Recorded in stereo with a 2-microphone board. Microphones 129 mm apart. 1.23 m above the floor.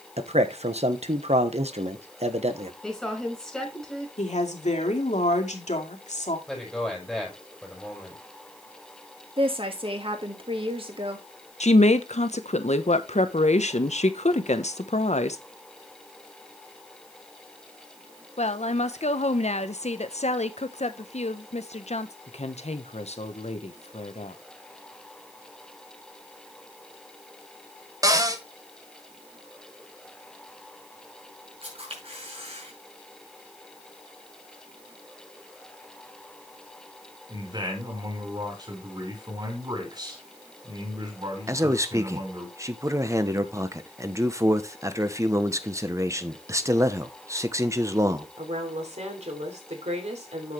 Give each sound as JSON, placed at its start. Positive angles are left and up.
{"t": 0.2, "sound": "a man speaking", "side_deg": -60, "distance_m": 1.2}
{"t": 2.8, "sound": "a woman speaking", "side_deg": 5, "distance_m": 5.5}
{"t": 4.2, "sound": "a woman speaking", "side_deg": 75, "distance_m": 2.0}
{"t": 6.5, "sound": "a man speaking", "side_deg": 5, "distance_m": 5.5}
{"t": 9.4, "sound": "a woman speaking", "side_deg": -50, "distance_m": 2.0}
{"t": 11.6, "sound": "a woman speaking", "side_deg": 70, "distance_m": 1.0}
{"t": 18.4, "sound": "a woman speaking", "side_deg": 65, "distance_m": 0.9}
{"t": 22.3, "sound": "a woman speaking", "side_deg": 65, "distance_m": 1.1}
{"t": 28.0, "sound": "a cupboard door", "side_deg": -30, "distance_m": 1.2}
{"t": 31.6, "sound": "a camera shutter", "side_deg": -55, "distance_m": 6.0}
{"t": 37.3, "sound": "a man speaking", "side_deg": -35, "distance_m": 4.5}
{"t": 41.5, "sound": "a man speaking", "side_deg": -25, "distance_m": 0.9}
{"t": 48.4, "sound": "a woman speaking", "side_deg": -70, "distance_m": 3.0}